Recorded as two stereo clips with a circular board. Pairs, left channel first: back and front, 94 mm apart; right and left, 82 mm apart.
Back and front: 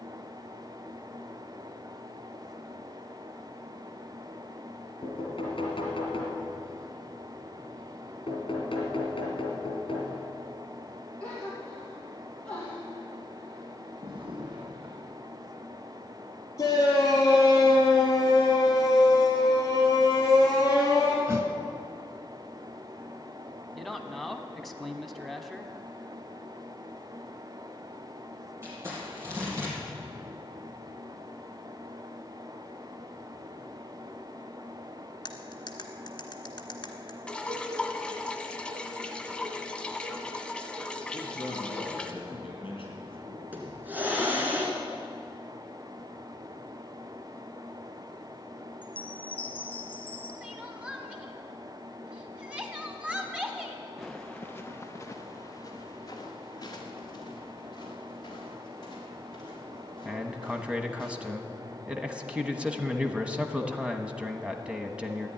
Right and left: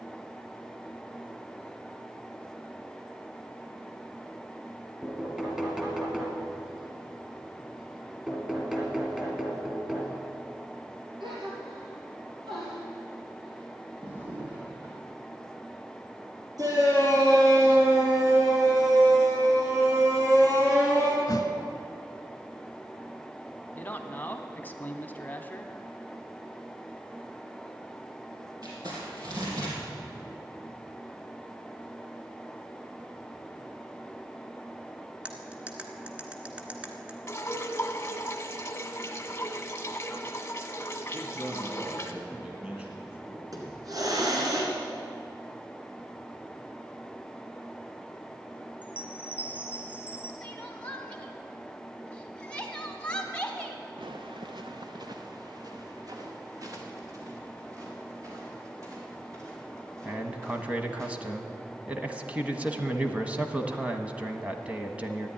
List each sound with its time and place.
5.0 s knocking: 170° left, 3 m
11.2 s a gasp: 105° left, 4.5 m
14.0 s a drawer: 30° left, 3.5 m
16.6 s a shout: 125° left, 3.5 m
21.3 s a thud: 50° right, 1.3 m
23.8 s a man speaking: 90° right, 1.0 m
28.6 s crumpling: 60° left, 5 m
35.2 s cutlery clinking: 160° left, 1.4 m
37.3 s dripping: 110° right, 1.4 m
41.1 s a man speaking: 160° left, 6 m
43.5 s a hiss: 70° left, 3 m
48.8 s a chime: 165° left, 1.8 m
50.4 s crying: 45° right, 1.4 m
54.0 s footsteps: 90° left, 0.9 m; by 61.0 s 140° left, 7 m
60.0 s a man speaking: 55° left, 1.0 m